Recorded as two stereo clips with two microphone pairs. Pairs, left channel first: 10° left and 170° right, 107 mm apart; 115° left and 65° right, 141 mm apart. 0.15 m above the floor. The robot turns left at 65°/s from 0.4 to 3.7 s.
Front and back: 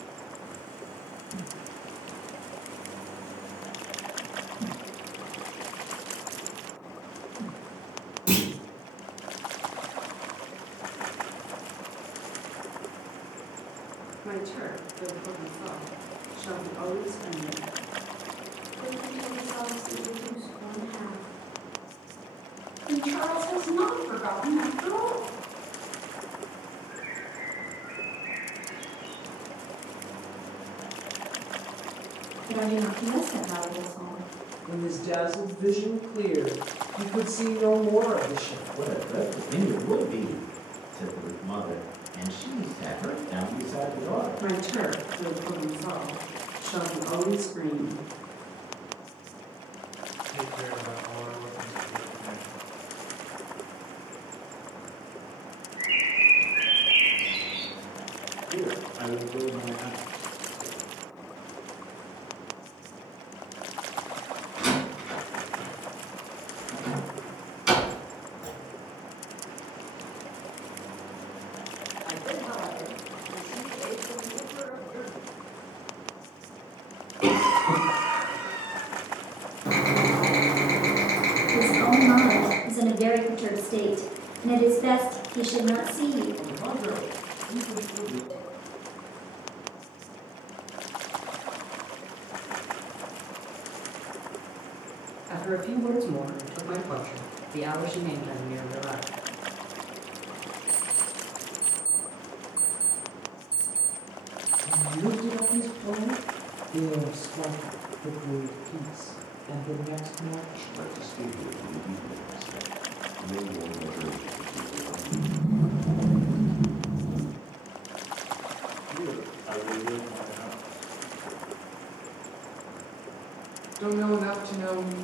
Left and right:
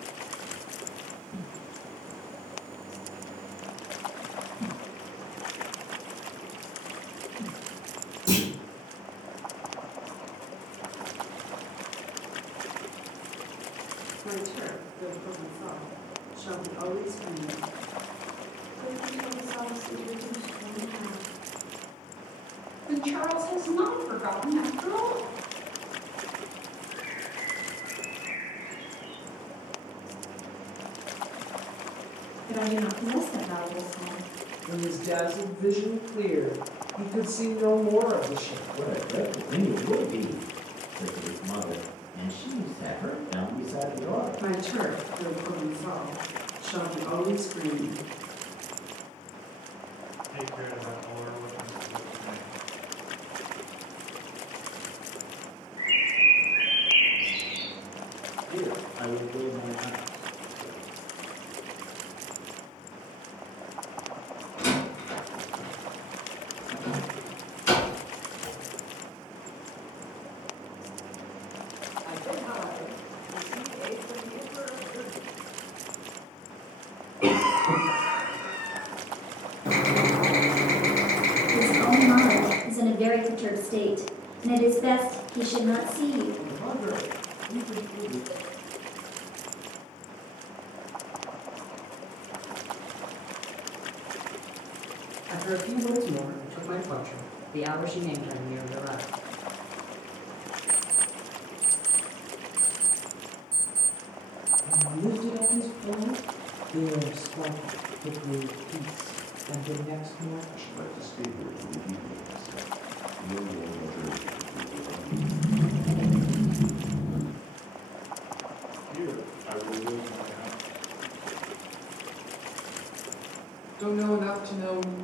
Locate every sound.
1.3 s a whoosh: 20° right, 0.6 m; by 7.5 s 175° right, 0.6 m
8.3 s a clunk: 95° right, 0.8 m
14.2 s a woman speaking: 95° right, 1.2 m
18.8 s a woman speaking: 5° right, 1.4 m
22.9 s a woman speaking: straight ahead, 1.4 m
26.9 s a bird: 75° right, 1.1 m
32.5 s a woman speaking: 140° left, 1.2 m
34.7 s a woman speaking: 15° right, 1.4 m
38.7 s a man speaking: 75° left, 1.1 m
44.4 s a woman speaking: 20° left, 1.6 m
50.3 s a man speaking: 120° right, 1.1 m
55.8 s a bird: 15° right, 1.3 m
58.5 s a man speaking: 90° right, 1.2 m
64.6 s a door slam: 105° left, 1.0 m
68.4 s a clunk: 45° right, 1.8 m
72.0 s a man speaking: 30° right, 1.1 m
77.2 s a cough: 105° right, 1.1 m
79.7 s typing on a keyboard: 40° right, 1.9 m
81.5 s a woman speaking: straight ahead, 1.9 m
86.4 s a man speaking: 85° left, 1.4 m
88.3 s a cowbell: 15° right, 0.5 m
95.3 s a man speaking: 100° right, 1.2 m
100.7 s an alarm clock: 40° right, 1.8 m
104.7 s a woman speaking: 105° right, 1.6 m
110.5 s a man speaking: 85° left, 1.3 m
115.1 s a sliding door: 55° left, 1.4 m
118.9 s a man speaking: 10° left, 1.9 m
123.8 s a woman speaking: straight behind, 1.0 m